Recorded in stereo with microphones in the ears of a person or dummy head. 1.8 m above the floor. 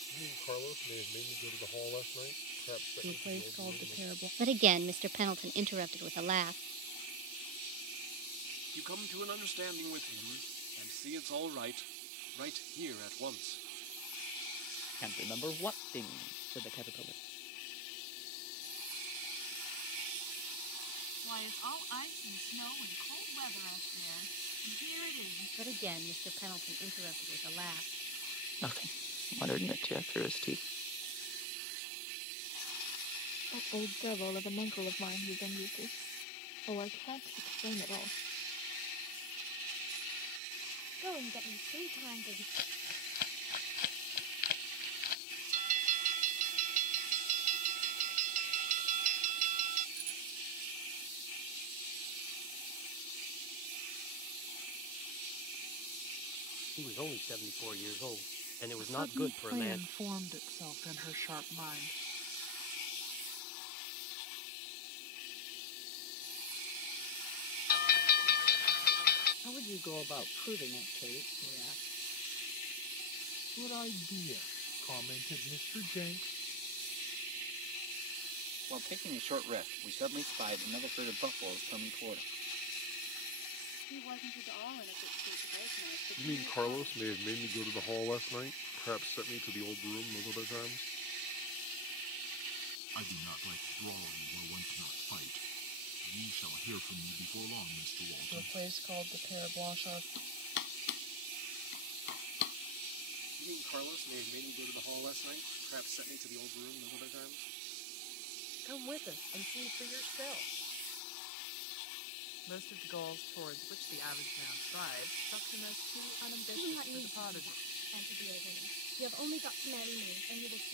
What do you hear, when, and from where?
0.1 s a man speaking: 30° left (ahead or behind)
3.0 s a woman speaking: 45° right (ahead or behind)
4.4 s a woman speaking: 40° right (ahead or behind)
8.8 s a man speaking: 65° right (ahead or behind)
15.0 s a man speaking: 10° left (ahead or behind)
21.2 s a woman speaking: 90° right
25.6 s a woman speaking: 10° right (ahead or behind)
28.6 s a woman speaking: 5° left (ahead or behind)
33.5 s a woman speaking: 30° left (ahead or behind)
41.0 s a woman speaking: 15° right (ahead or behind)
42.5 s crumpling: 50° left (ahead or behind)
45.5 s a bell: 40° right (ahead or behind)
50.0 s a bicycle bell: 70° right (ahead or behind)
56.8 s a man speaking: 15° left (ahead or behind)
58.8 s a woman speaking: 15° right (ahead or behind)
67.7 s a bell: 50° left (ahead or behind)
69.4 s a woman speaking: 15° left (ahead or behind)
73.6 s a man speaking: 25° left (ahead or behind)
78.7 s a man speaking: 35° right (ahead or behind)
83.9 s a woman speaking: 55° left (ahead or behind)
86.2 s a man speaking: 10° left (ahead or behind)
93.0 s a man speaking: 80° right
98.3 s a woman speaking: 25° right (ahead or behind)
100.2 s hammering: 65° left (ahead or behind)
103.4 s a man speaking: 75° right (ahead or behind)
108.7 s a woman speaking: 10° right (ahead or behind)
112.5 s a woman speaking: 60° left (ahead or behind)
116.5 s a woman speaking: 55° right (ahead or behind)